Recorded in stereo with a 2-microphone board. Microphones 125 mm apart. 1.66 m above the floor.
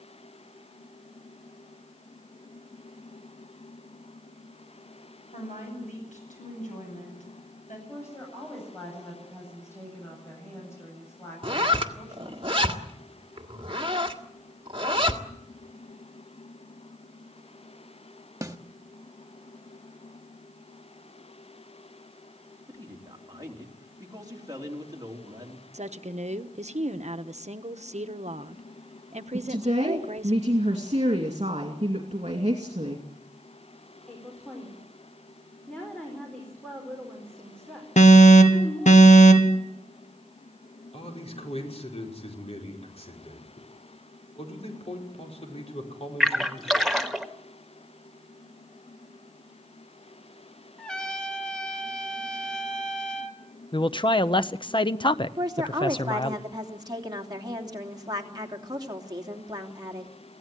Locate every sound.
5.3 s a woman speaking: 85° left, 9.5 m
7.9 s a woman speaking: 20° left (ahead or behind), 8 m
11.4 s a zipper: 45° right (ahead or behind), 1.9 m
18.4 s a snare drum: 25° right (ahead or behind), 1.5 m
22.7 s a man speaking: 30° right (ahead or behind), 3.5 m
25.7 s a woman speaking: 65° right (ahead or behind), 1.0 m
29.3 s a woman speaking: 60° right (ahead or behind), 2.5 m
34.1 s a woman speaking: 5° left (ahead or behind), 4.5 m
38.0 s an alarm: 70° left (ahead or behind), 1.7 m
40.9 s a man speaking: 55° left (ahead or behind), 5 m
46.2 s a splash: centre (ahead or behind), 1.7 m
50.8 s a trumpet: 5° left (ahead or behind), 2 m
53.7 s a man speaking: 40° left (ahead or behind), 0.8 m
55.4 s a woman speaking: 35° right (ahead or behind), 3 m